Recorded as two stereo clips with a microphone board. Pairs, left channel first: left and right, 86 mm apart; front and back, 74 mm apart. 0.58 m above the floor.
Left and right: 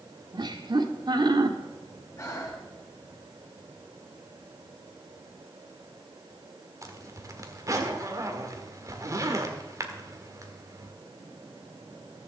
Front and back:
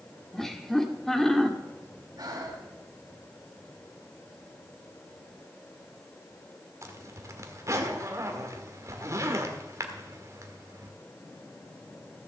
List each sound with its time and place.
0.3 s laughter: 85° right, 1.4 m
2.2 s breathing: 145° left, 3 m
6.8 s a zipper: 135° right, 1.5 m